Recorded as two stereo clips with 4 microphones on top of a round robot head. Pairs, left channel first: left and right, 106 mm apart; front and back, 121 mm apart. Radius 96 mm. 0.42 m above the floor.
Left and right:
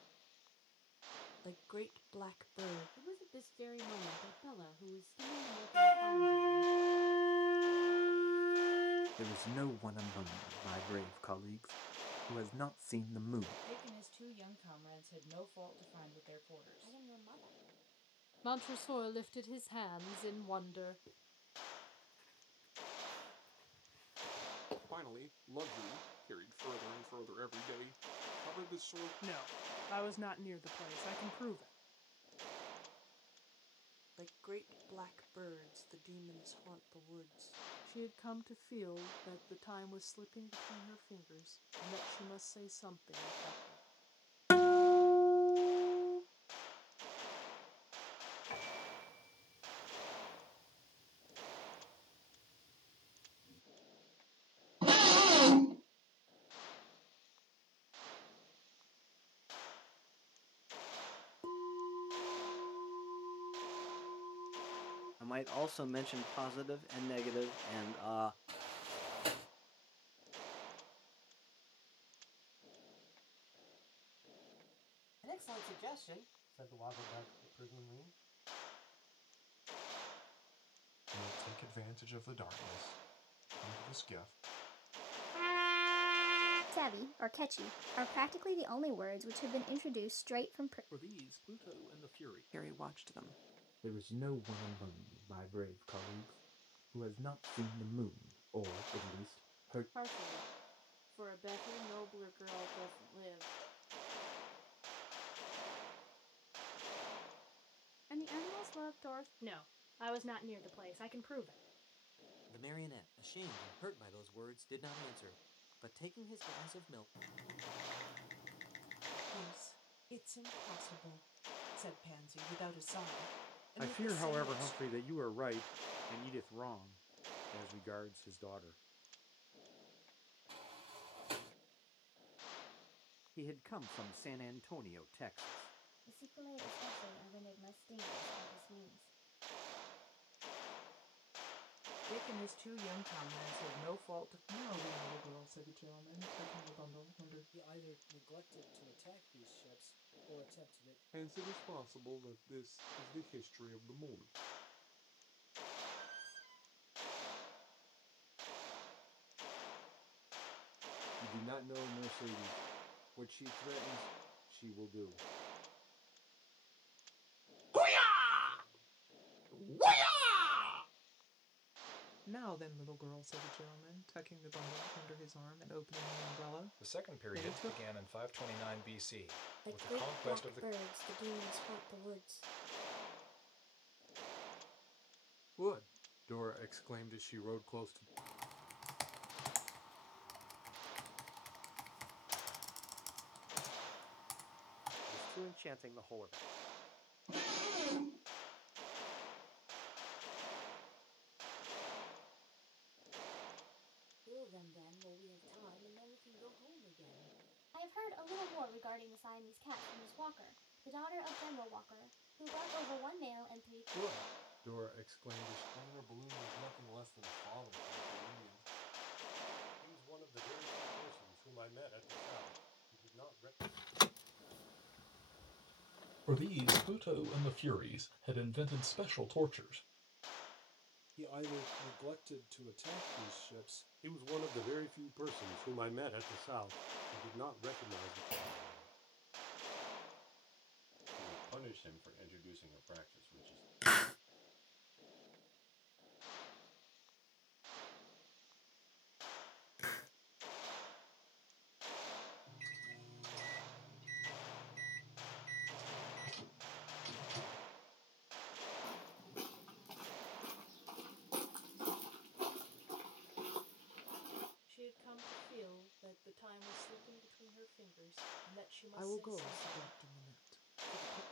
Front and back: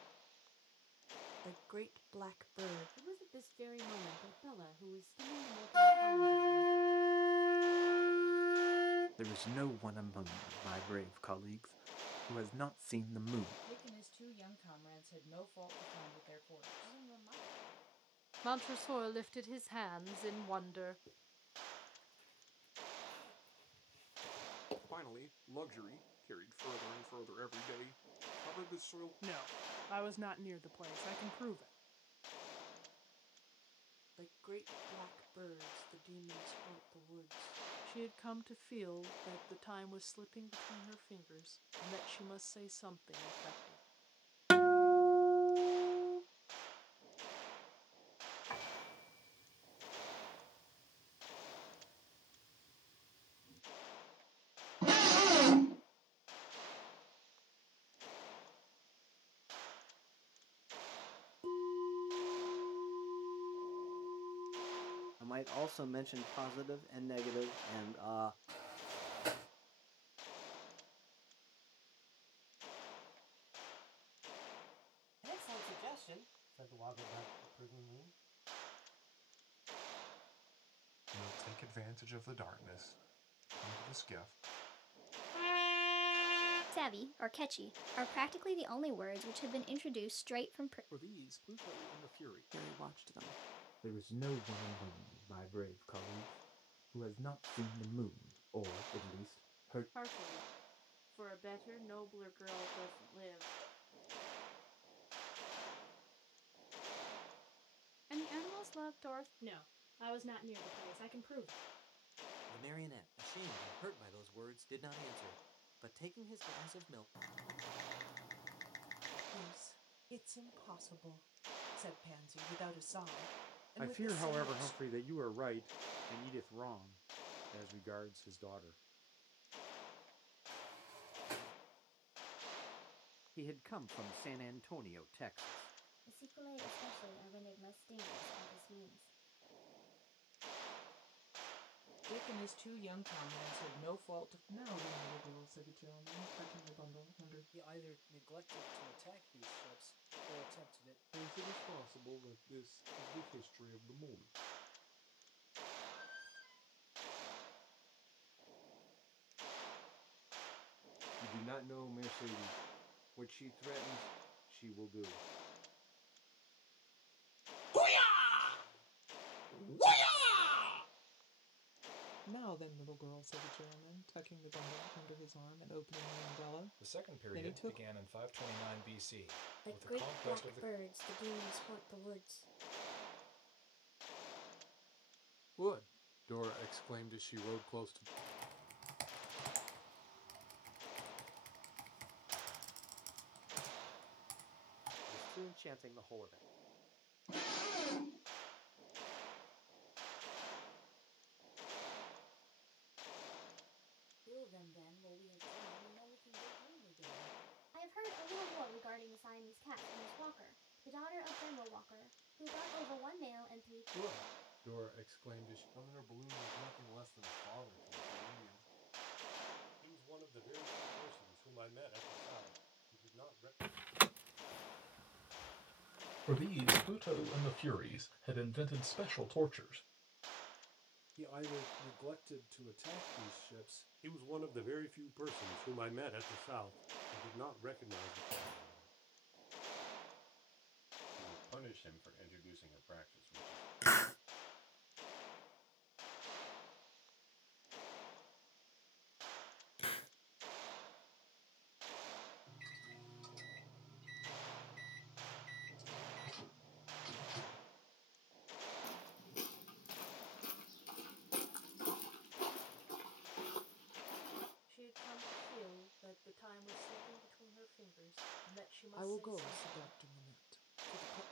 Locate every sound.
1.4 s a woman speaking: 120° left, 1.6 m
3.0 s a woman speaking: 120° left, 1.7 m
5.7 s a flute: 55° left, 1.3 m
9.2 s a man speaking: 80° left, 1.0 m
13.7 s a woman speaking: 55° right, 2.5 m
16.8 s a woman speaking: 110° right, 2.5 m
18.4 s a woman speaking: 95° left, 1.2 m
21.1 s a zipper: 15° left, 2.5 m
24.9 s a man speaking: 55° right, 1.0 m
29.2 s a woman speaking: 125° left, 0.9 m
34.2 s a woman speaking: 140° right, 1.9 m
37.9 s a woman speaking: 80° left, 1.1 m
44.5 s a guitar: 100° left, 1.0 m
48.5 s a piano: 65° left, 3.5 m
54.8 s a scream: 125° right, 3 m
61.4 s a bell: 150° right, 2.5 m
65.2 s a man speaking: 175° left, 1.0 m
68.5 s a sliding door: 120° right, 3.5 m
75.2 s a man speaking: 135° left, 3.5 m
81.1 s a man speaking: 115° left, 3 m
85.3 s a trumpet: 20° right, 2 m
86.7 s a woman speaking: 95° right, 0.8 m
90.9 s a man speaking: 30° left, 1.2 m
92.5 s a woman speaking: 175° right, 1.0 m
93.8 s a man speaking: 60° right, 1.3 m
100.0 s a woman speaking: 80° right, 1.3 m
103.6 s a cowbell: 135° left, 4 m
108.1 s a woman speaking: 85° left, 1.2 m
109.4 s a woman speaking: 170° right, 1.9 m
112.5 s a man speaking: 130° left, 1.1 m
117.2 s typing on a keyboard: 60° left, 1.3 m
119.3 s a woman speaking: 125° left, 3 m
123.8 s a man speaking: 140° left, 0.8 m
130.5 s a sliding door: 115° right, 3.5 m
133.4 s a man speaking: 55° left, 0.8 m
136.1 s a woman speaking: 30° left, 2.5 m
142.1 s a woman speaking: 20° right, 1.9 m
144.5 s a woman speaking: 130° right, 3.5 m
147.5 s a man speaking: 80° left, 2.5 m
151.1 s a man speaking: 145° right, 1.3 m
155.8 s a squeak: 80° right, 1.7 m
161.2 s a man speaking: 80° right, 1.3 m
167.7 s a shout: 15° right, 1.5 m
172.3 s a woman speaking: straight ahead, 1.1 m
176.8 s a man speaking: 170° left, 2.5 m
179.7 s a woman speaking: 50° right, 1.7 m
185.6 s a man speaking: 40° left, 1.3 m
188.2 s typing on a keyboard: straight behind, 1.3 m
195.1 s a man speaking: 145° right, 0.9 m
197.3 s a scream: 55° right, 3 m
204.3 s a woman speaking: 45° right, 2.5 m
207.7 s a woman speaking: 130° right, 4 m
213.9 s a man speaking: 130° right, 1.6 m
215.7 s a man speaking: 120° right, 3.5 m
219.8 s a man speaking: 135° left, 3.5 m
223.6 s a door slam: 110° left, 0.7 m
226.3 s a man speaking: 85° right, 3 m
231.2 s a man speaking: 110° right, 3 m
234.0 s a man speaking: 120° right, 1.6 m
238.3 s a clunk: 165° right, 1.5 m
241.2 s a man speaking: 65° right, 3 m
243.8 s a hiss: 15° left, 1.3 m
249.8 s a hiss: 30° left, 1.0 m
252.5 s a microwave: 100° right, 3 m
258.8 s footsteps: 25° left, 1.4 m; by 264.5 s 50° right, 3 m
264.7 s a woman speaking: 80° right, 3 m
268.9 s a woman speaking: 40° left, 1.3 m